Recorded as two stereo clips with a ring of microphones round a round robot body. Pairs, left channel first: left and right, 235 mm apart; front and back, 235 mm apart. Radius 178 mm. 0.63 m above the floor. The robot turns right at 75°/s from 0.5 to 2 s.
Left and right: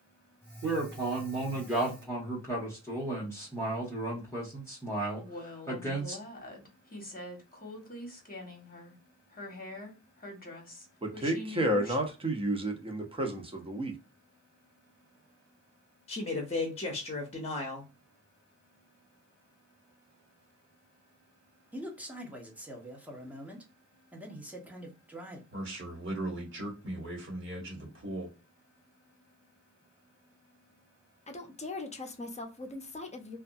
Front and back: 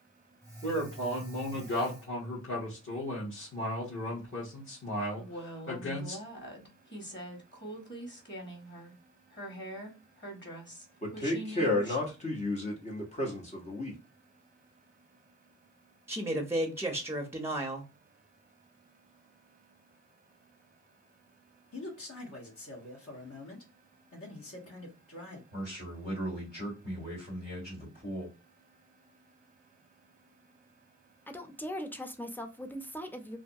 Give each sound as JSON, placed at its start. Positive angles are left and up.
{"t": 0.6, "sound": "a man speaking", "azimuth_deg": -90, "distance_m": 1.4}
{"t": 5.2, "sound": "a woman speaking", "azimuth_deg": 40, "distance_m": 1.5}
{"t": 11.0, "sound": "a man speaking", "azimuth_deg": -40, "distance_m": 0.9}
{"t": 16.1, "sound": "a man speaking", "azimuth_deg": 110, "distance_m": 0.7}
{"t": 21.7, "sound": "a man speaking", "azimuth_deg": -5, "distance_m": 1.3}
{"t": 25.5, "sound": "a man speaking", "azimuth_deg": -55, "distance_m": 1.4}
{"t": 31.3, "sound": "a woman speaking", "azimuth_deg": 75, "distance_m": 0.6}